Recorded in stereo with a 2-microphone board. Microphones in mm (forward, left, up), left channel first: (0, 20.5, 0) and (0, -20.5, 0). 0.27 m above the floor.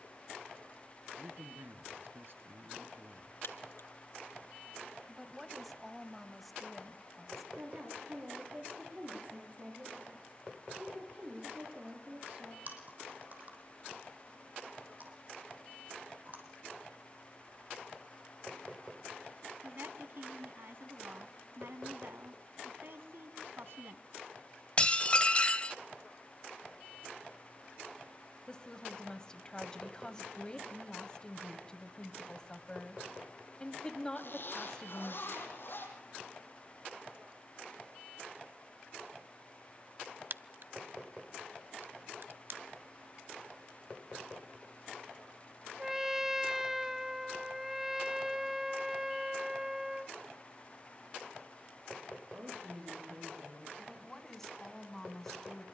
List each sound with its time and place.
1.2 s a man speaking: 60° right (ahead or behind), 3 m
3.4 s a crack: 70° left (ahead or behind), 2.5 m
5.1 s a woman speaking: centre (ahead or behind), 1.5 m
7.6 s a woman speaking: 40° right (ahead or behind), 6.5 m
12.7 s chewing: 40° right (ahead or behind), 5.5 m
19.6 s a woman speaking: 60° right (ahead or behind), 2.0 m
24.8 s dishes clattering: 25° left (ahead or behind), 0.7 m
28.5 s a woman speaking: 20° left (ahead or behind), 1.8 m
34.1 s a zipper: 50° left (ahead or behind), 8.5 m
40.3 s a crack: 55° right (ahead or behind), 0.6 m
45.8 s a trumpet: 10° right (ahead or behind), 1.0 m
52.3 s a woman speaking: 55° right (ahead or behind), 8 m
53.8 s a woman speaking: 10° left (ahead or behind), 2.5 m